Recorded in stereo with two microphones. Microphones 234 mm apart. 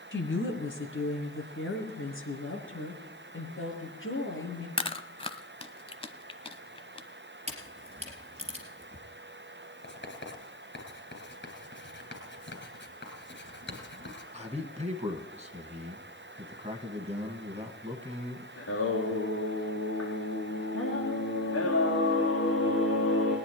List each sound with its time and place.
0.1 s a woman speaking: 55° left (ahead or behind), 2.5 m; by 4.7 s 60° left (ahead or behind), 5 m
4.8 s chewing: 25° left (ahead or behind), 0.7 m
7.5 s a camera shutter: 25° right (ahead or behind), 3 m
9.8 s writing: 55° left (ahead or behind), 3 m
14.3 s a man speaking: 30° right (ahead or behind), 1.6 m
18.6 s singing: 85° left, 4 m